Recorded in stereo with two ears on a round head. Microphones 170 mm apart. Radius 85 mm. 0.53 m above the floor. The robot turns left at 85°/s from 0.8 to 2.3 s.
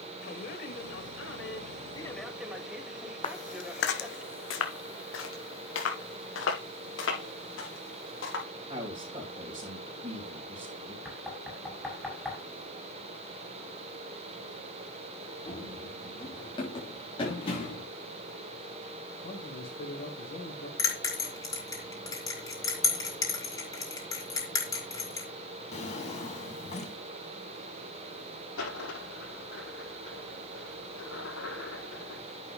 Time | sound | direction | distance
0.2 | a man speaking | 120° left | 2.0 m
3.2 | footsteps | 25° left (ahead or behind) | 0.9 m
8.7 | a man speaking | 30° right (ahead or behind) | 4 m
11.1 | knocking | centre (ahead or behind) | 7 m
15.4 | running footsteps | 20° left (ahead or behind) | 7 m
19.2 | a man speaking | 50° left (ahead or behind) | 2 m
20.8 | a bell | 20° left (ahead or behind) | 3 m
25.7 | a drawer | 40° left (ahead or behind) | 1.9 m
28.6 | a dropped coin | 80° left | 5.5 m